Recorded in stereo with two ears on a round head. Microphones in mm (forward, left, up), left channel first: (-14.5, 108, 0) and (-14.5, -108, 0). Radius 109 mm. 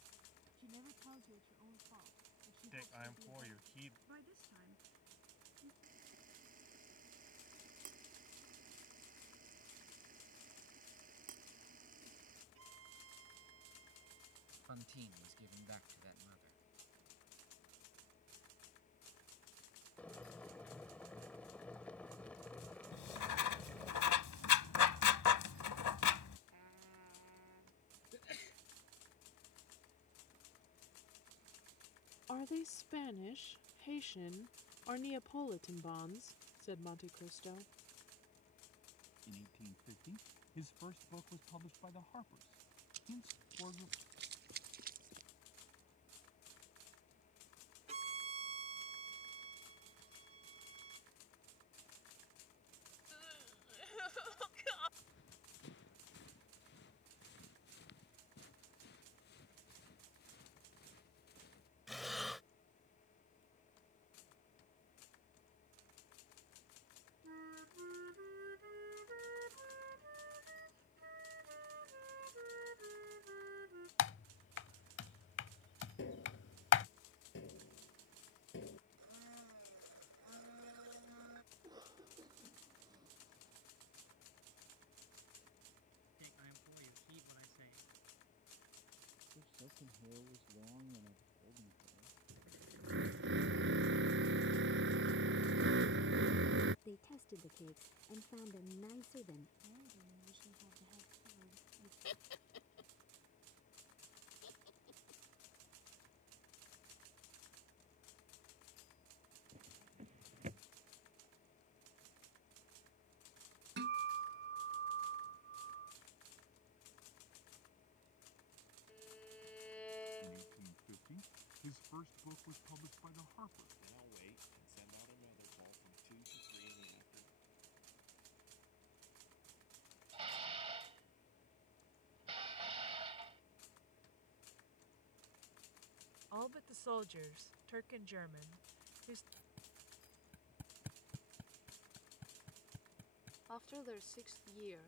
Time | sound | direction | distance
0.6 | a woman speaking | 20° right (ahead or behind) | ?
2.7 | a man speaking | centre (ahead or behind) | ?
4.1 | a woman speaking | 55° right (ahead or behind) | ?
5.8 | a camera shutter | 35° right (ahead or behind) | ?
12.6 | a violin | 60° right (ahead or behind) | ?
14.7 | a man speaking | 60° right (ahead or behind) | ?
20.0 | boiling | 5° left (ahead or behind) | ?
22.9 | writing | 85° left | ?
26.5 | a trumpet | 80° right | ?
28.1 | a sneeze | 50° left (ahead or behind) | ?
32.3 | a woman speaking | 30° left (ahead or behind) | ?
39.3 | a man speaking | 30° left (ahead or behind) | ?
42.9 | running footsteps | 60° right (ahead or behind) | ?
47.9 | a violin | 25° right (ahead or behind) | ?
53.1 | crying | 5° left (ahead or behind) | ?
55.0 | running footsteps | 50° left (ahead or behind) | ?
61.9 | breathing | centre (ahead or behind) | ?
67.2 | a flute | 40° right (ahead or behind) | ?
74.0 | typing on a keyboard | 55° left (ahead or behind) | ?
76.0 | tapping | 55° left (ahead or behind) | ?
79.0 | a blender | 80° right | ?
81.5 | a cough | 15° right (ahead or behind) | ?
86.2 | a man speaking | 80° right | ?
89.3 | a man speaking | 25° right (ahead or behind) | ?
92.3 | a drill | 50° right (ahead or behind) | ?
96.8 | a woman speaking | 10° left (ahead or behind) | ?
99.6 | a woman speaking | 20° right (ahead or behind) | ?
102.0 | laughter | 60° left (ahead or behind) | ?
104.4 | laughter | 60° left (ahead or behind) | ?
109.5 | a drawer | 30° right (ahead or behind) | ?
113.8 | a guitar | 50° right (ahead or behind) | ?
118.9 | a violin | 5° left (ahead or behind) | ?
120.2 | a man speaking | 70° left (ahead or behind) | ?
123.8 | a man speaking | 80° left | ?
126.2 | dishes clattering | 45° left (ahead or behind) | ?
130.1 | dishes clattering | 25° right (ahead or behind) | ?
136.3 | a woman speaking | 60° right (ahead or behind) | ?
139.3 | tape being pulled | 10° right (ahead or behind) | ?
143.5 | a woman speaking | 5° left (ahead or behind) | ?